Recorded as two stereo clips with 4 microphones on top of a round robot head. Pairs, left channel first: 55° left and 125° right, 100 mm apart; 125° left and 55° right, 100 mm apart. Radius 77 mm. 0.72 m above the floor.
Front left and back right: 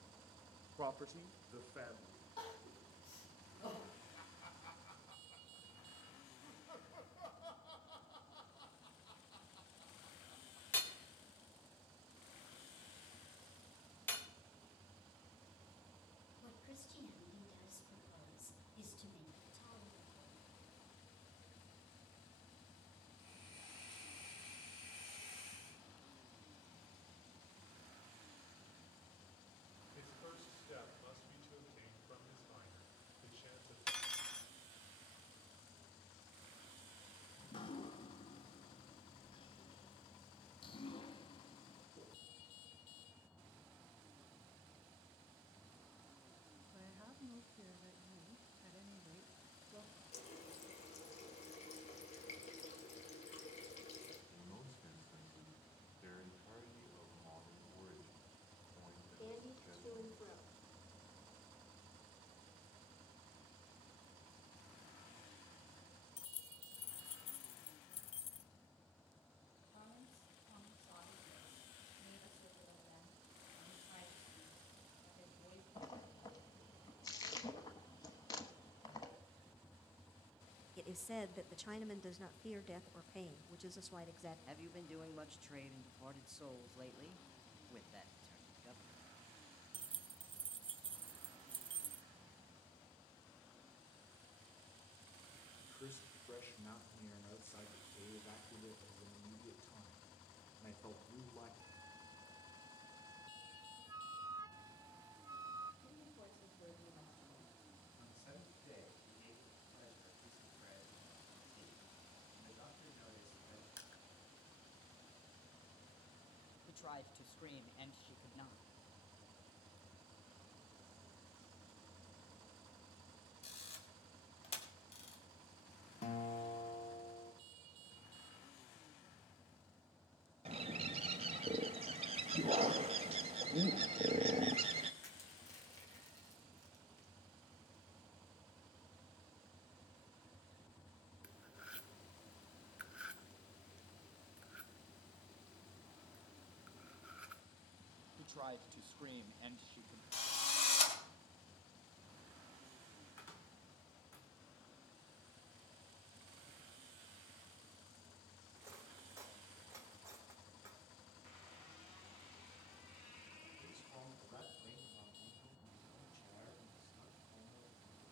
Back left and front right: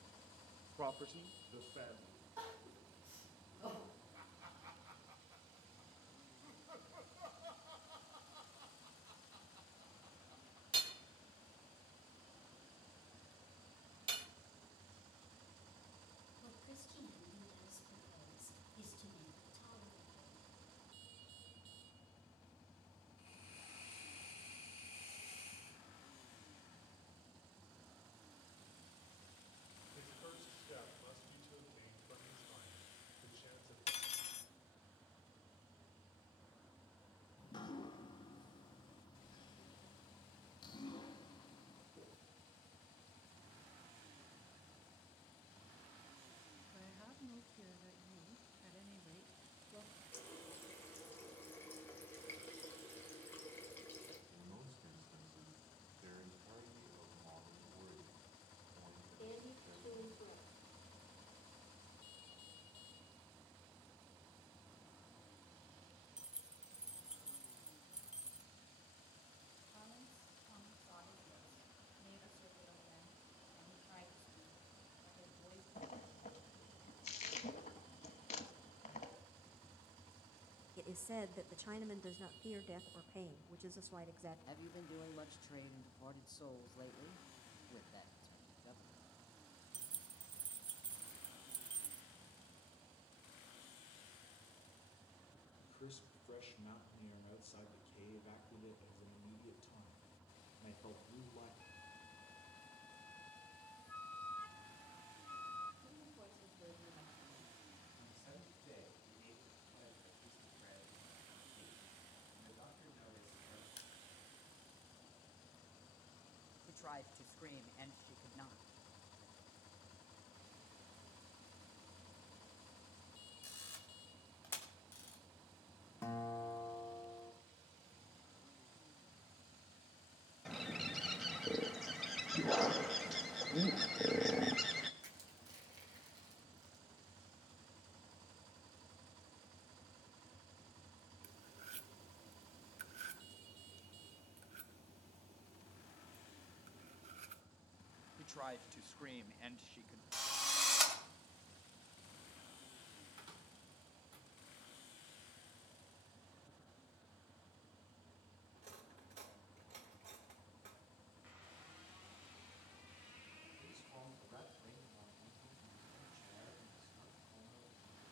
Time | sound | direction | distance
0.8 | a man speaking | 105° right | 0.7 m
2.4 | crying | 15° left | 8 m
4.1 | laughter | 5° left | 3 m
10.7 | hammering | 15° right | 1.6 m
16.4 | a woman speaking | 85° left | 5 m
23.2 | a hiss | 90° left | 5.5 m
29.9 | a man speaking | 75° left | 4 m
33.9 | cutlery clinking | 135° left | 0.6 m
37.4 | dripping | 85° left | 0.6 m
42.0 | writing | 25° left | 8.5 m
46.7 | a woman speaking | 140° right | 1.0 m
50.1 | a running tap | 55° left | 1.6 m
54.3 | a man speaking | 15° right | 2.5 m
59.2 | a woman speaking | 105° left | 2.5 m
66.2 | keys jangling | 30° left | 0.5 m
69.7 | a woman speaking | 50° left | 4.5 m
75.8 | a splash | 110° left | 1.0 m
80.8 | a woman speaking | 40° right | 0.6 m
84.5 | a man speaking | 150° left | 0.8 m
89.7 | keys jangling | 95° right | 0.6 m
95.6 | a man speaking | 120° left | 1.7 m
101.6 | a flute | 165° right | 0.5 m
105.8 | a woman speaking | 15° left | 2.5 m
107.9 | a man speaking | 60° left | 7.5 m
113.8 | crushing | 120° left | 1.7 m
116.7 | a man speaking | 65° left | 0.8 m
123.4 | a camera shutter | 60° left | 2.5 m
126.0 | a guitar | 60° left | 1.0 m
130.4 | a bird | 145° right | 0.6 m
135.0 | crushing | 5° right | 3 m
141.2 | cutlery clinking | 45° right | 0.6 m
148.2 | a man speaking | 140° right | 0.6 m
150.1 | a drill | 30° left | 2 m
153.2 | a cupboard door | 10° right | 2.5 m
158.6 | cutlery clinking | 60° right | 1.2 m
161.2 | a squeak | 20° left | 5.5 m
163.6 | a man speaking | 5° left | 7.5 m